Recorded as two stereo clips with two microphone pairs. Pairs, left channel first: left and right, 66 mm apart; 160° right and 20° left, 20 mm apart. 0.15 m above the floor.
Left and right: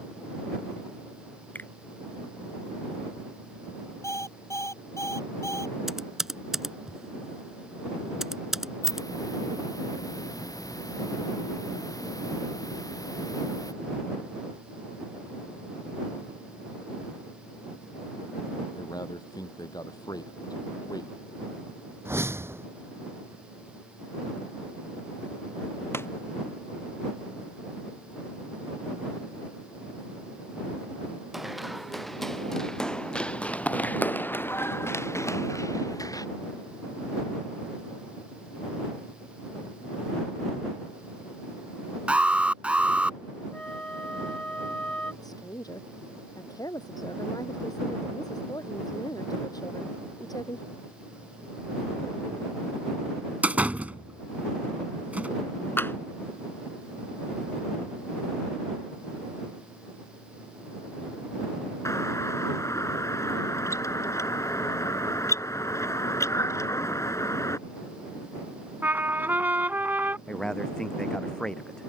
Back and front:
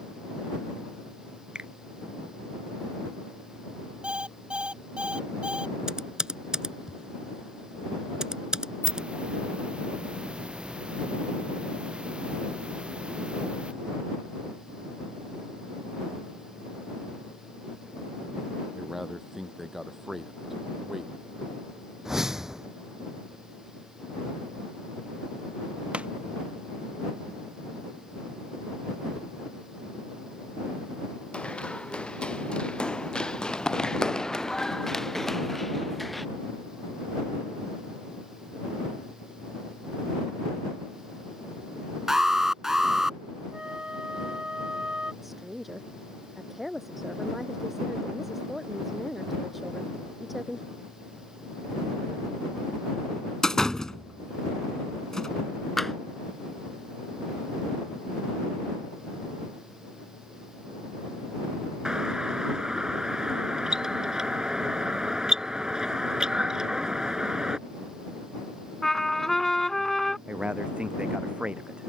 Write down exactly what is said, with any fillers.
Rather think they got afraid of it. Wait. Stranger. A careless observer might have considered that Missus Thornton's manner to her children betokened. I rather think they got afraid of it.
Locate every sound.
1.6 s a finger snap: 30° left
4.0 s an alarm clock: 45° left
5.9 s typing on a keyboard: 10° right
8.8 s a hiss: 60° left
18.8 s a man speaking: 100° left
22.1 s a whoosh: 40° right
25.9 s a pop: 35° left
31.3 s running footsteps: straight behind; by 36.3 s 115° left
42.1 s an alarm: 30° right
43.5 s a flute: 15° left
45.2 s a woman speaking: 105° left
53.4 s a door slam: 140° right
55.8 s tapping: 130° left
61.9 s a doorbell: 70° left
68.8 s a trumpet: 105° right
70.3 s a man speaking: 10° left